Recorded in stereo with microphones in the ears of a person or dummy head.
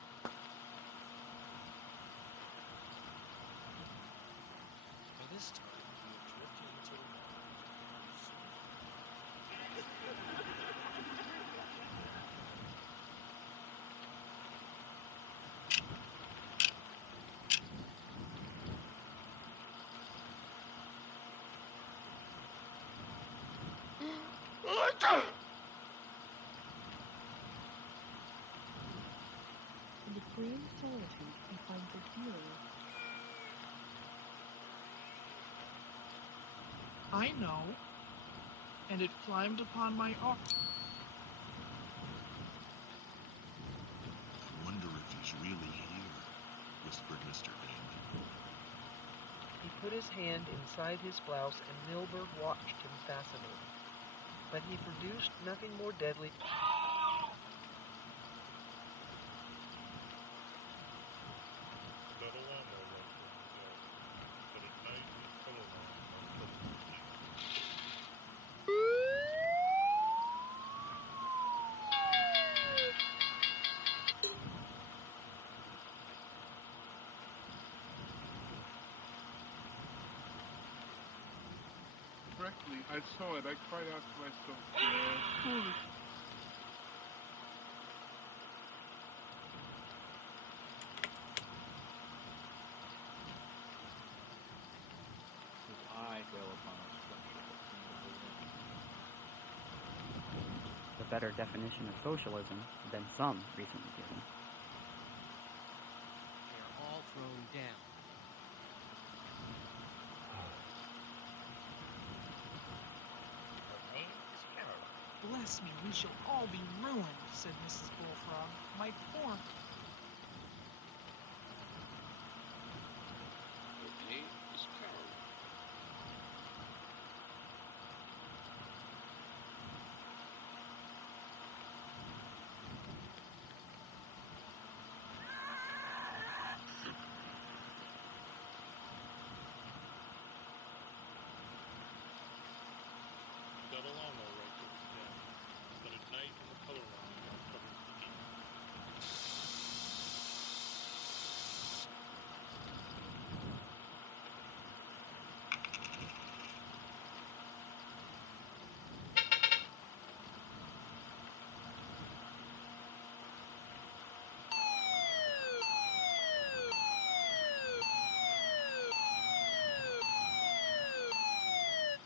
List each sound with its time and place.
5.2 s a man speaking: 85° left; by 10.5 s 60° left (ahead or behind)
9.5 s laughter: 45° left (ahead or behind)
15.7 s ticking: 50° left (ahead or behind)
24.0 s a sneeze: 5° right (ahead or behind)
30.1 s a woman speaking: 60° right (ahead or behind)
32.8 s a cat meowing: 45° left (ahead or behind)
37.1 s a woman speaking: 85° left
40.5 s a bicycle bell: 80° left
44.4 s a man speaking: 85° left
49.6 s a woman speaking: 5° left (ahead or behind)
56.4 s a scream: 35° right (ahead or behind)
62.1 s a man speaking: 60° right (ahead or behind)
67.2 s crushing: 35° left (ahead or behind)
68.7 s a siren: 5° right (ahead or behind); by 72.9 s 35° right (ahead or behind)
71.9 s a bell: 60° left (ahead or behind)
74.2 s a cowbell: 15° right (ahead or behind)
82.4 s a man speaking: 15° right (ahead or behind)
84.7 s a scream: 40° right (ahead or behind)
90.8 s crushing: 35° left (ahead or behind)
95.7 s a man speaking: 15° right (ahead or behind)
101.0 s a man speaking: 15° right (ahead or behind)
106.5 s a man speaking: 60° left (ahead or behind)
110.3 s breathing: 15° right (ahead or behind)
113.7 s a man speaking: 55° left (ahead or behind)
115.2 s a woman speaking: 70° left (ahead or behind)
123.8 s a man speaking: 40° left (ahead or behind)
135.2 s crying: 15° right (ahead or behind)
136.7 s an explosion: 80° right
143.6 s a man speaking: 25° left (ahead or behind)
149.0 s a hiss: 60° left (ahead or behind)
155.5 s a dropped coin: 40° left (ahead or behind)
159.2 s a car horn: 45° left (ahead or behind)
164.5 s a fire alarm: 65° left (ahead or behind)